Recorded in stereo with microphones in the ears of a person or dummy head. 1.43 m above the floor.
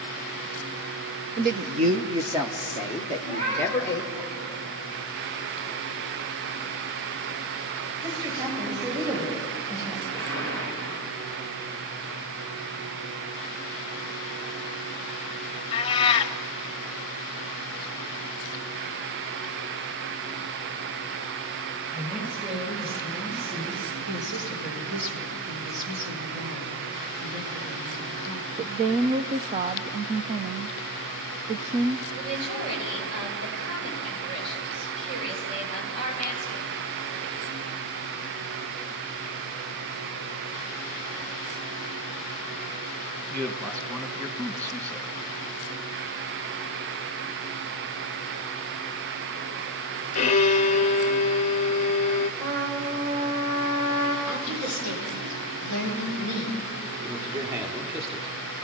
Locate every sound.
1.4 s a man speaking: 50° right (ahead or behind), 1.0 m; by 4.2 s 20° left (ahead or behind), 2.5 m
3.2 s a cat meowing: 40° right (ahead or behind), 10 m
8.0 s a woman speaking: 30° right (ahead or behind), 8.5 m
10.1 s a whoosh: 65° right (ahead or behind), 6.5 m
15.7 s a cat meowing: 35° left (ahead or behind), 1.1 m
21.9 s a woman speaking: 35° right (ahead or behind), 5.5 m
24.1 s a woman speaking: 75° right (ahead or behind), 4 m
28.6 s a woman speaking: 30° right (ahead or behind), 0.5 m
32.1 s a woman speaking: 85° right, 5.5 m
43.3 s a man speaking: 15° right (ahead or behind), 1.6 m
50.1 s a violin: 40° left (ahead or behind), 0.8 m
52.4 s a trumpet: 55° right (ahead or behind), 4 m
54.2 s a woman speaking: 70° right (ahead or behind), 5 m
57.0 s a man speaking: 25° right (ahead or behind), 4 m